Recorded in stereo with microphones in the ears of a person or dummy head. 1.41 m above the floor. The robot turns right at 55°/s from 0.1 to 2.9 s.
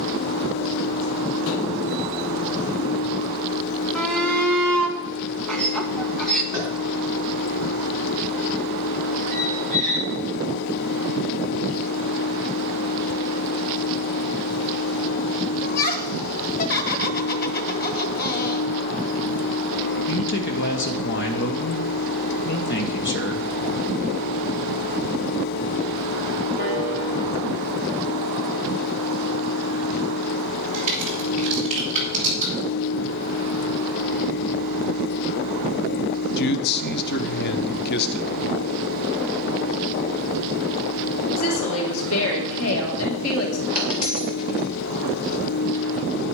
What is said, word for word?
Take a glass of wine, Logan? No, thank you, sir. Jude seized her hand and kissed it. Cicely was very pale, and Felix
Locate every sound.
4.0 s a shout: centre (ahead or behind), 1.6 m
6.5 s tapping: 15° right (ahead or behind), 6.5 m
9.3 s a squeak: 10° left (ahead or behind), 6 m
15.6 s laughter: 55° left (ahead or behind), 1.5 m
20.1 s a man speaking: 55° left (ahead or behind), 1.3 m
26.6 s a piano: 60° left (ahead or behind), 3 m
30.7 s a crack: 40° right (ahead or behind), 2.5 m
36.4 s a man speaking: 55° left (ahead or behind), 0.6 m
41.4 s a woman speaking: 80° left, 1.8 m
43.8 s a dropped coin: 55° left (ahead or behind), 2.5 m